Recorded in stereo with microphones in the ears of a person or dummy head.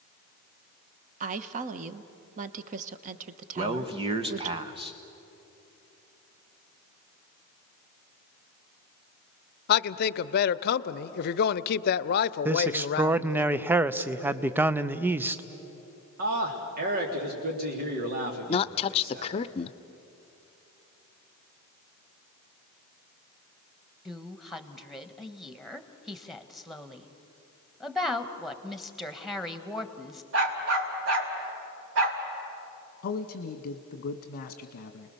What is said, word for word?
I follow you. Monte Cristo entered the tower. Twelve years ret- pass. I can think of better company if you're going to keep that rifle This waving extraordinary around. heresy had begun in the East. Ah, Eric, it is good to hear you're laughing. Not touch the curtain. Two hundred a year, he said slowly. About what Mister Harry Wharton's... Holy to me did the good master gather,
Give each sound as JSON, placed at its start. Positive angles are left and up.
{"t": 1.2, "sound": "a woman speaking", "side_deg": -40, "distance_m": 1.1}
{"t": 3.5, "sound": "a man speaking", "side_deg": -30, "distance_m": 1.3}
{"t": 9.7, "sound": "a man speaking", "side_deg": 55, "distance_m": 0.6}
{"t": 12.4, "sound": "a man speaking", "side_deg": -10, "distance_m": 0.5}
{"t": 16.2, "sound": "a man speaking", "side_deg": -50, "distance_m": 3.5}
{"t": 18.5, "sound": "a woman speaking", "side_deg": 30, "distance_m": 0.7}
{"t": 24.1, "sound": "a woman speaking", "side_deg": 0, "distance_m": 1.4}
{"t": 30.3, "sound": "a dog barking", "side_deg": -70, "distance_m": 2.5}
{"t": 33.0, "sound": "a man speaking", "side_deg": 50, "distance_m": 1.4}